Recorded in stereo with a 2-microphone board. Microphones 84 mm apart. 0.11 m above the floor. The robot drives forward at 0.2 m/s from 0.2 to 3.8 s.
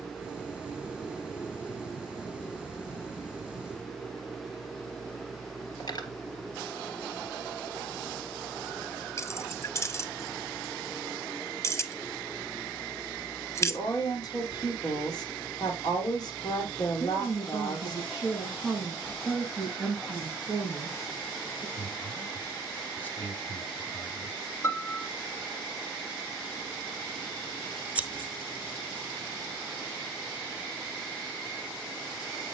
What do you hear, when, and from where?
5.8 s cutlery clinking: 50° left (ahead or behind), 1.3 m
9.2 s keys jangling: 35° left (ahead or behind), 1.0 m
13.6 s a woman speaking: 50° left (ahead or behind), 4 m
17.0 s a woman speaking: 5° right (ahead or behind), 6 m
21.8 s a man speaking: 20° left (ahead or behind), 1.5 m
24.6 s a piano: 30° left (ahead or behind), 1.5 m
27.9 s scissors: 15° right (ahead or behind), 1.1 m